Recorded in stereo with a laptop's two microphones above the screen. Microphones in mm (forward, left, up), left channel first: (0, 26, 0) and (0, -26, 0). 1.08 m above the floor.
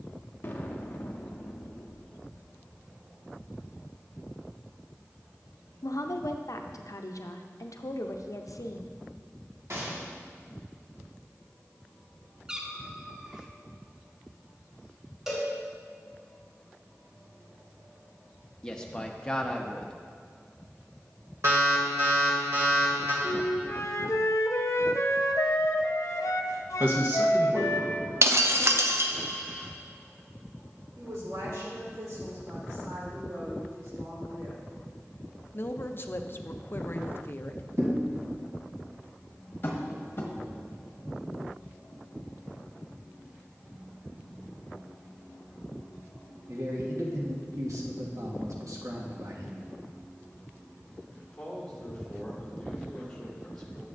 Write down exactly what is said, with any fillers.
Muhammad went back to Khadijah and told her what he had seen. Yes, by God I would. As his second weapon, he was lashing the thistles by the side of the road with his long whip. Milburgh's lips were quivering with fear. The very independent use of the thumb was prescribed by him. It follows, therefore, the intellectual principle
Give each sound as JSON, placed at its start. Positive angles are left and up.
{"t": 0.4, "sound": "an explosion", "side_deg": 40, "distance_m": 0.6}
{"t": 5.8, "sound": "a woman speaking", "side_deg": 85, "distance_m": 0.6}
{"t": 9.7, "sound": "a gunshot", "side_deg": -60, "distance_m": 1.6}
{"t": 12.5, "sound": "a cat meowing", "side_deg": -15, "distance_m": 0.9}
{"t": 15.3, "sound": "a cowbell", "side_deg": -10, "distance_m": 3.0}
{"t": 18.6, "sound": "a man speaking", "side_deg": 15, "distance_m": 1.0}
{"t": 21.4, "sound": "an alarm", "side_deg": -60, "distance_m": 2.0}
{"t": 23.2, "sound": "a flute", "side_deg": 70, "distance_m": 0.5}
{"t": 26.8, "sound": "a man speaking", "side_deg": -40, "distance_m": 1.2}
{"t": 28.2, "sound": "breaking glass", "side_deg": -55, "distance_m": 0.6}
{"t": 31.0, "sound": "a woman speaking", "side_deg": -90, "distance_m": 3.0}
{"t": 35.5, "sound": "a woman speaking", "side_deg": 45, "distance_m": 0.5}
{"t": 37.8, "sound": "a thud", "side_deg": -70, "distance_m": 2.0}
{"t": 39.6, "sound": "tapping", "side_deg": 40, "distance_m": 1.4}
{"t": 46.5, "sound": "a man speaking", "side_deg": -80, "distance_m": 1.3}
{"t": 51.1, "sound": "a man speaking", "side_deg": 15, "distance_m": 2.0}